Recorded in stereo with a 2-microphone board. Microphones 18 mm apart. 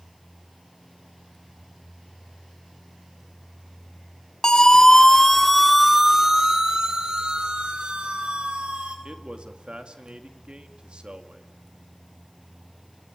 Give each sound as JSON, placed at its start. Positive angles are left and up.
{"t": 4.4, "sound": "a siren", "side_deg": 40, "distance_m": 2.5}
{"t": 9.1, "sound": "a man speaking", "side_deg": -65, "distance_m": 2.5}